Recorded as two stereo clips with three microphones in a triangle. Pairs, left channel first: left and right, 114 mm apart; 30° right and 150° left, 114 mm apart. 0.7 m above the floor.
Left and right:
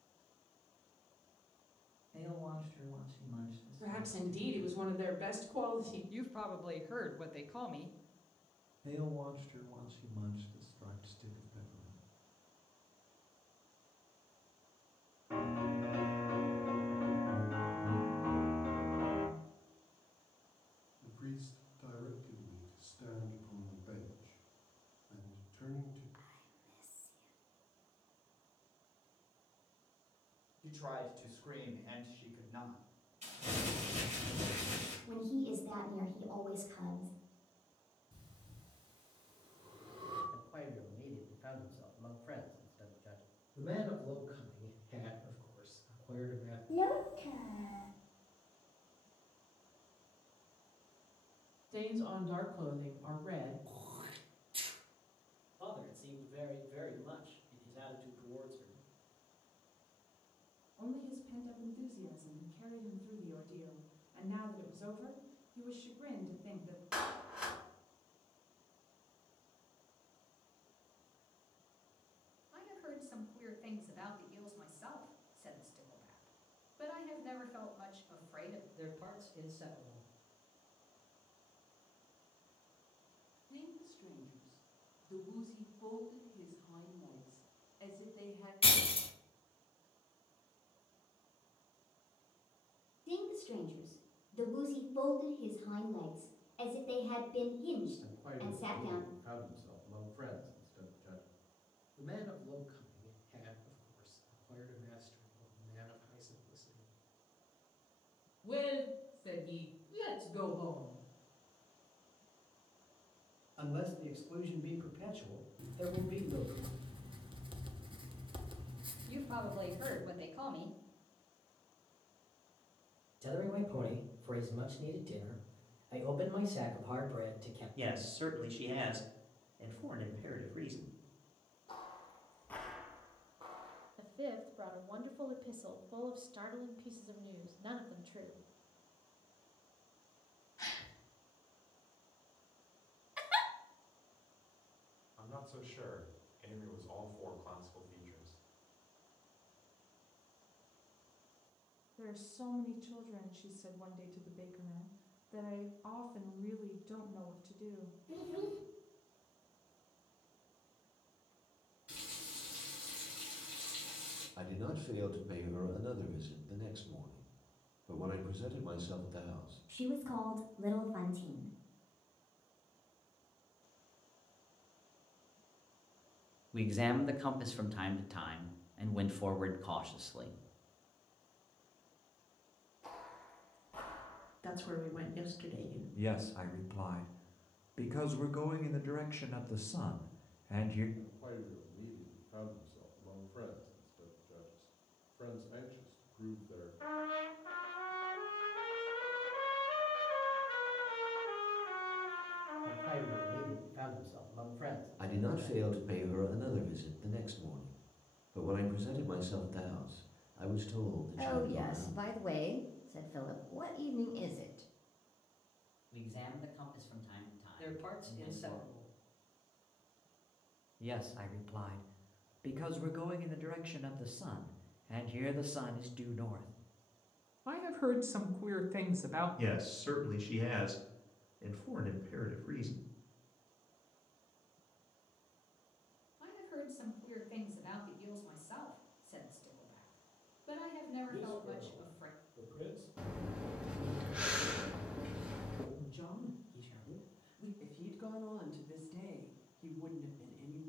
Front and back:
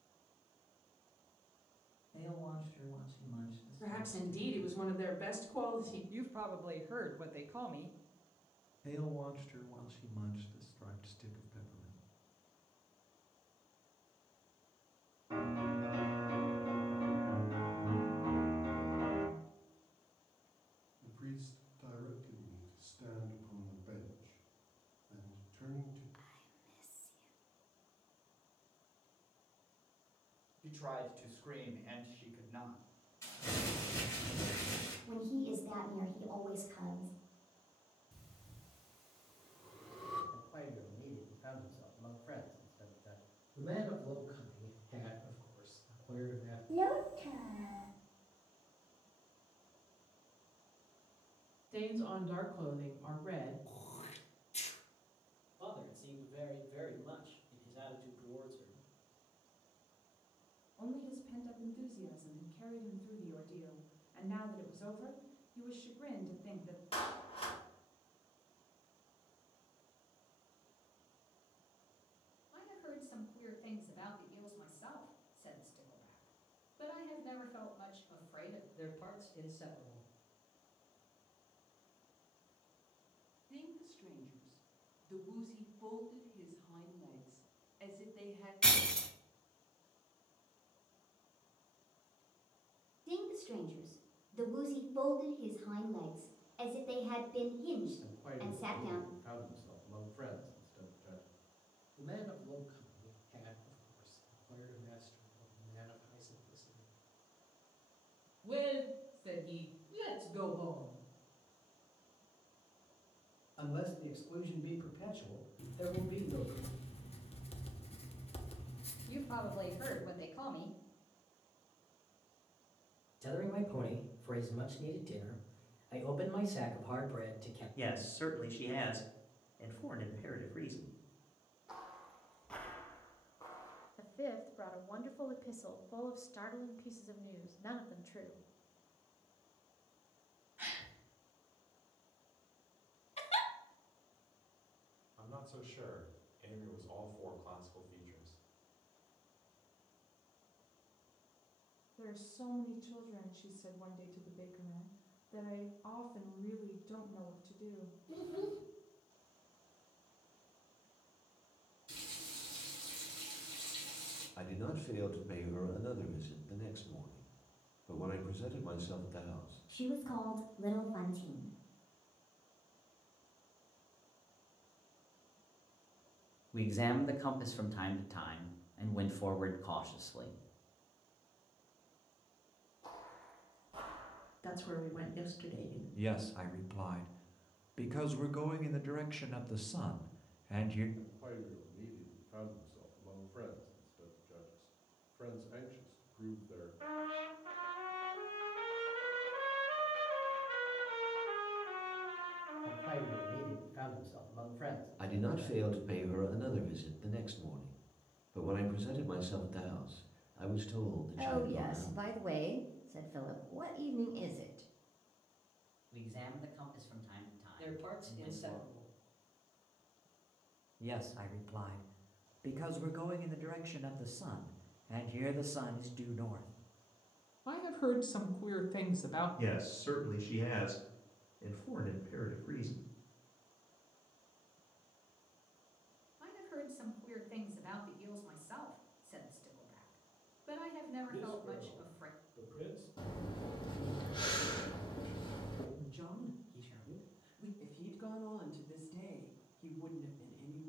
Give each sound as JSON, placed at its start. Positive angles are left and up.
{"t": 2.1, "sound": "a man speaking", "azimuth_deg": -15, "distance_m": 1.7}
{"t": 3.8, "sound": "a woman speaking", "azimuth_deg": -100, "distance_m": 1.9}
{"t": 6.1, "sound": "a woman speaking", "azimuth_deg": 180, "distance_m": 0.6}
{"t": 8.8, "sound": "a man speaking", "azimuth_deg": -115, "distance_m": 0.9}
{"t": 15.3, "sound": "a piano", "azimuth_deg": -155, "distance_m": 2.0}
{"t": 21.0, "sound": "a man speaking", "azimuth_deg": 120, "distance_m": 1.2}
{"t": 26.1, "sound": "whispering", "azimuth_deg": -110, "distance_m": 0.8}
{"t": 30.6, "sound": "a man speaking", "azimuth_deg": -135, "distance_m": 1.6}
{"t": 33.2, "sound": "crumpling", "azimuth_deg": -95, "distance_m": 1.8}
{"t": 35.1, "sound": "a woman speaking", "azimuth_deg": -150, "distance_m": 2.0}
{"t": 38.1, "sound": "breathing", "azimuth_deg": -120, "distance_m": 1.1}
{"t": 40.3, "sound": "a man speaking", "azimuth_deg": 20, "distance_m": 1.3}
{"t": 43.5, "sound": "a man speaking", "azimuth_deg": -170, "distance_m": 2.5}
{"t": 46.7, "sound": "a child speaking", "azimuth_deg": 110, "distance_m": 0.7}
{"t": 51.7, "sound": "a woman speaking", "azimuth_deg": -135, "distance_m": 2.0}
{"t": 53.7, "sound": "throat clearing", "azimuth_deg": -50, "distance_m": 0.5}
{"t": 55.6, "sound": "a man speaking", "azimuth_deg": -160, "distance_m": 2.5}
{"t": 60.8, "sound": "a woman speaking", "azimuth_deg": -110, "distance_m": 1.9}
{"t": 66.9, "sound": "a clap", "azimuth_deg": -10, "distance_m": 1.2}
{"t": 72.5, "sound": "a woman speaking", "azimuth_deg": -5, "distance_m": 1.4}
{"t": 78.8, "sound": "a man speaking", "azimuth_deg": -70, "distance_m": 0.8}
{"t": 83.5, "sound": "a woman speaking", "azimuth_deg": 70, "distance_m": 1.1}
{"t": 88.6, "sound": "breaking glass", "azimuth_deg": 50, "distance_m": 0.7}
{"t": 93.1, "sound": "a woman speaking", "azimuth_deg": 75, "distance_m": 1.4}
{"t": 98.0, "sound": "a man speaking", "azimuth_deg": -125, "distance_m": 2.0}
{"t": 102.0, "sound": "a man speaking", "azimuth_deg": -175, "distance_m": 1.9}
{"t": 108.4, "sound": "a woman speaking", "azimuth_deg": 125, "distance_m": 0.9}
{"t": 113.6, "sound": "a man speaking", "azimuth_deg": -65, "distance_m": 1.7}
{"t": 115.6, "sound": "writing", "azimuth_deg": -50, "distance_m": 0.5}
{"t": 119.1, "sound": "a woman speaking", "azimuth_deg": -80, "distance_m": 1.0}
{"t": 123.2, "sound": "a man speaking", "azimuth_deg": -115, "distance_m": 2.5}
{"t": 127.8, "sound": "a man speaking", "azimuth_deg": -100, "distance_m": 1.0}
{"t": 131.7, "sound": "footsteps", "azimuth_deg": 70, "distance_m": 1.2}
{"t": 134.0, "sound": "a woman speaking", "azimuth_deg": -85, "distance_m": 0.6}
{"t": 140.6, "sound": "a gasp", "azimuth_deg": 95, "distance_m": 0.9}
{"t": 143.2, "sound": "a giggle", "azimuth_deg": -10, "distance_m": 0.6}
{"t": 145.2, "sound": "a man speaking", "azimuth_deg": -170, "distance_m": 2.5}
{"t": 152.0, "sound": "a woman speaking", "azimuth_deg": -5, "distance_m": 0.6}
{"t": 158.1, "sound": "a child speaking", "azimuth_deg": -75, "distance_m": 1.6}
{"t": 161.9, "sound": "a running tap", "azimuth_deg": -170, "distance_m": 2.0}
{"t": 164.4, "sound": "a man speaking", "azimuth_deg": -85, "distance_m": 0.9}
{"t": 169.7, "sound": "a woman speaking", "azimuth_deg": -45, "distance_m": 1.1}
{"t": 176.5, "sound": "a man speaking", "azimuth_deg": -10, "distance_m": 0.6}
{"t": 182.8, "sound": "footsteps", "azimuth_deg": 0, "distance_m": 1.0}
{"t": 184.4, "sound": "a woman speaking", "azimuth_deg": 25, "distance_m": 1.2}
{"t": 185.9, "sound": "a man speaking", "azimuth_deg": 55, "distance_m": 0.6}
{"t": 191.0, "sound": "a man speaking", "azimuth_deg": 95, "distance_m": 1.5}
{"t": 196.8, "sound": "a trumpet", "azimuth_deg": 125, "distance_m": 1.4}
{"t": 202.7, "sound": "a man speaking", "azimuth_deg": -105, "distance_m": 2.5}
{"t": 205.0, "sound": "a man speaking", "azimuth_deg": -140, "distance_m": 0.8}
{"t": 211.2, "sound": "a woman speaking", "azimuth_deg": 120, "distance_m": 0.5}
{"t": 215.9, "sound": "a man speaking", "azimuth_deg": 105, "distance_m": 1.5}
{"t": 217.6, "sound": "a man speaking", "azimuth_deg": 165, "distance_m": 1.5}
{"t": 220.8, "sound": "a man speaking", "azimuth_deg": -160, "distance_m": 0.7}
{"t": 227.5, "sound": "a woman speaking", "azimuth_deg": -35, "distance_m": 0.6}
{"t": 229.4, "sound": "a man speaking", "azimuth_deg": -5, "distance_m": 1.1}
{"t": 236.2, "sound": "a woman speaking", "azimuth_deg": 75, "distance_m": 1.3}
{"t": 241.1, "sound": "a man speaking", "azimuth_deg": -135, "distance_m": 2.5}
{"t": 243.0, "sound": "breathing", "azimuth_deg": -15, "distance_m": 0.7}
{"t": 245.8, "sound": "a man speaking", "azimuth_deg": 125, "distance_m": 1.7}
{"t": 247.6, "sound": "a woman speaking", "azimuth_deg": 10, "distance_m": 0.8}